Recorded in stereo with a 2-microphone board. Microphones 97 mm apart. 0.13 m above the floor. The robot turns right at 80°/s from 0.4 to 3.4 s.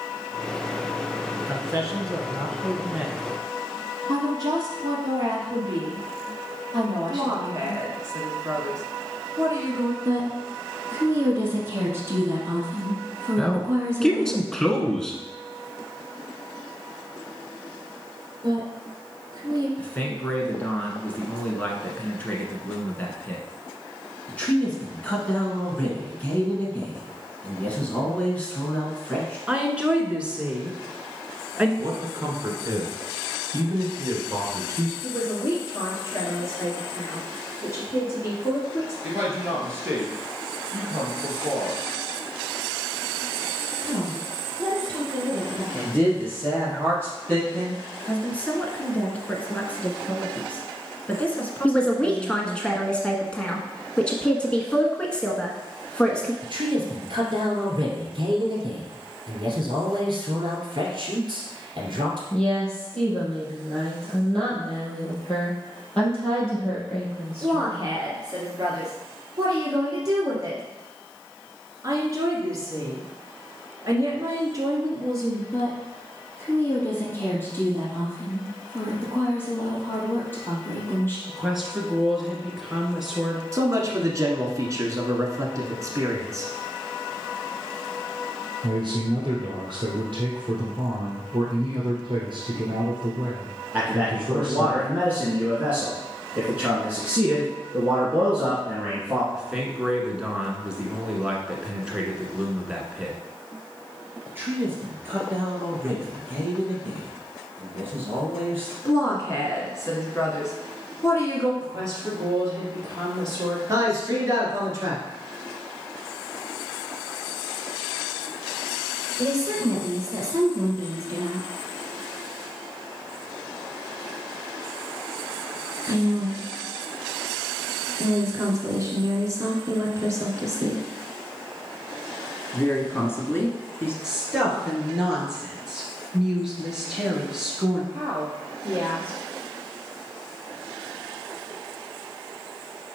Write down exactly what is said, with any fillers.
Confessions of an Awkward Man. I know just what your aunt would be. I know I should. Blockhead, said his brothers. What are you doing? But Cleo doesn't care to do that often. For no. It requires Give him some clothes. But Cleo... The faint gray of the dawn was the only light that penetrated the gloom of that pit. The tree has been cut down already, again and again, and yet has always thrown out fresh. I enjoyed this scene. And what the comfort is, even if he had bought it. It was a week trying to tread on this way of town, which appeared to be full of goods. If I do not mistake, you come from far. Come, let us talk a little about it. And did the sad hearts thicken? I've been somewhat condemned for its laxative qualities. But this was possible. He was a week trying to tread on this favourite town, which appeared to be full of quicksilver, for its... The tree has been cut down already, again and again, and yet has always thrown out fresh shoots and dropped... Yes, Eva may be right. I'm not manly with her. I'm tied to her ankles. Blockhead, said his brothers. What are you going to do with it? I enjoyed this scene, and yet my enjoyment wasn't... But Cleo doesn't care to do that often, for it requires a lot of hard work to operate the machine. The quest for gold had become a sort of... So much for the general features of a reflective experience. I had seen other dogs that would take for the barn or any other place to get out of the way. After that, he pours water and medicine into a vessel. If the charm has succeeded, the water boils up and rain falls. The faint gray of the dawn was the only light that penetrated the gloom of that pit. The tree has been cut down already, again and again, and this is always... Blockhead, said his brothers. What are you going... The quest for gold had become a sort of... I streamed out upon the track. It is certain at least that some human beings do not. I know. In this constellation, Mary softly left herself to sleep. Very possibly. Is stuff and nonsense, mused Miss Terry, scorned. How? He asked.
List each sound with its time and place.
1.5 s a man speaking: 145° right, 1.6 m; by 3.2 s 5° right, 1.6 m
4.1 s a woman speaking: 40° right (ahead or behind), 2.5 m
7.1 s a woman speaking: 30° right (ahead or behind), 1.5 m
10.1 s a woman speaking: 25° right (ahead or behind), 1.7 m
13.4 s a man speaking: 5° left (ahead or behind), 1.2 m
18.4 s a woman speaking: 40° right (ahead or behind), 1.8 m
19.8 s a man speaking: 20° left (ahead or behind), 1.3 m
24.3 s a man speaking: 15° left (ahead or behind), 1.7 m
29.5 s a woman speaking: 10° right (ahead or behind), 1.2 m
31.8 s a man speaking: 35° right (ahead or behind), 1.7 m
35.0 s a man speaking: 30° left (ahead or behind), 2.5 m
39.0 s a man speaking: 25° right (ahead or behind), 2.5 m
43.8 s a woman speaking: 45° right (ahead or behind), 2 m
45.7 s a man speaking: 15° left (ahead or behind), 3 m
48.1 s a woman speaking: 15° left (ahead or behind), 1.1 m
51.6 s a man speaking: 10° left (ahead or behind), 1.1 m
56.4 s a man speaking: 50° right (ahead or behind), 2 m
62.3 s a woman speaking: 10° left (ahead or behind), 3.5 m
67.4 s a woman speaking: 40° right (ahead or behind), 2.5 m
71.8 s a woman speaking: 35° right (ahead or behind), 1.9 m
75.5 s a woman speaking: 20° left (ahead or behind), 3 m
81.3 s a woman speaking: 5° right (ahead or behind), 2.0 m
83.5 s a man speaking: 35° right (ahead or behind), 1.3 m
88.6 s a man speaking: 50° right (ahead or behind), 1.9 m
93.7 s a man speaking: 15° right (ahead or behind), 1.9 m
99.3 s a man speaking: 10° right (ahead or behind), 1.3 m
104.3 s a man speaking: 20° right (ahead or behind), 2.5 m
108.8 s a woman speaking: 30° left (ahead or behind), 2.0 m
111.6 s a woman speaking: 30° right (ahead or behind), 3 m
113.7 s a man speaking: 35° right (ahead or behind), 2.5 m
119.2 s a woman speaking: 25° right (ahead or behind), 1.4 m
125.9 s a woman speaking: 35° right (ahead or behind), 1.5 m
132.5 s a woman speaking: 25° left (ahead or behind), 1.6 m
134.0 s a woman speaking: 5° right (ahead or behind), 2 m
137.9 s a woman speaking: 25° right (ahead or behind), 3 m